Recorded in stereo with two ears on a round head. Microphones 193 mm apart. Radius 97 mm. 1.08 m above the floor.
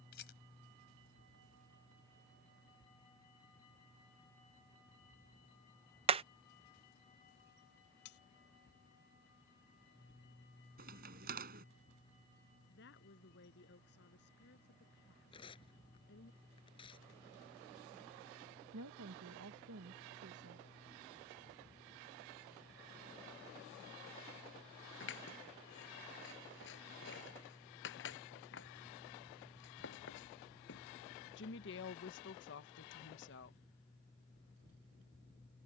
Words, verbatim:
That was the way the oak saw the spirits of the past. And no, thank you. I've finished, she said. Jimmie Dale whistled softly to himself.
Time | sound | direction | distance
0.1 | a rattle | 55° left (ahead or behind) | ?
6.1 | hammering | 25° right (ahead or behind) | ?
8.1 | cutlery clinking | 50° left (ahead or behind) | ?
10.8 | a crack | 45° right (ahead or behind) | ?
12.7 | a woman speaking | 55° left (ahead or behind) | ?
15.3 | tearing paper | 25° left (ahead or behind) | ?
18.7 | a woman speaking | 75° right (ahead or behind) | ?
25.0 | scissors | 60° left (ahead or behind) | ?
31.4 | a woman speaking | 55° left (ahead or behind) | ?